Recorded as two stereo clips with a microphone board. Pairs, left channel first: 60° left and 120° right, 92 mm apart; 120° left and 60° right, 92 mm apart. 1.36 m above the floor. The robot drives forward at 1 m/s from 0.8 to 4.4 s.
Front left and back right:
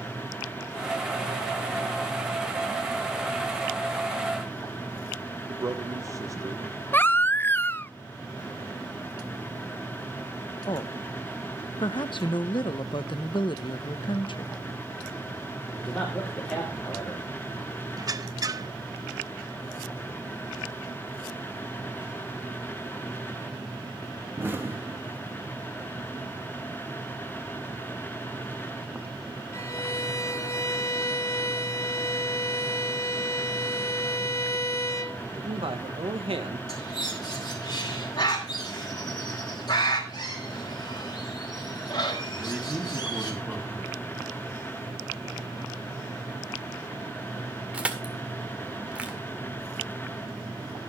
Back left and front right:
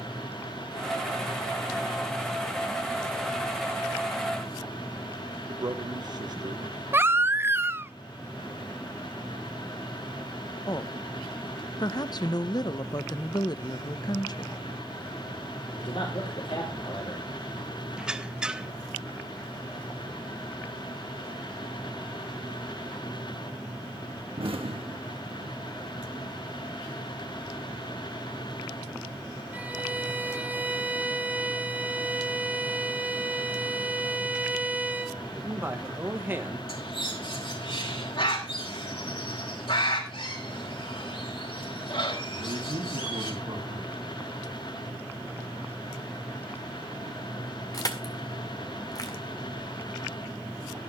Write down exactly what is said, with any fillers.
Brother and sister. Oh, perhaps you know little about the nobility of your country. I do not look at the cap, however. By her own hand.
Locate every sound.
5.5 s a man speaking: 75° right, 0.7 m
6.9 s a baby crying: straight ahead, 0.5 m
10.7 s a woman speaking: 85° left, 0.8 m
15.8 s a man speaking: 140° left, 5 m
18.0 s a squeak: 140° right, 0.7 m
24.4 s an explosion: 55° right, 1.5 m
29.5 s a violin: 10° left, 1.2 m
35.4 s a man speaking: 125° right, 1.7 m
36.7 s a bird: 105° left, 4.5 m
42.3 s a man speaking: 40° right, 3 m
47.7 s crushing: 165° left, 2.0 m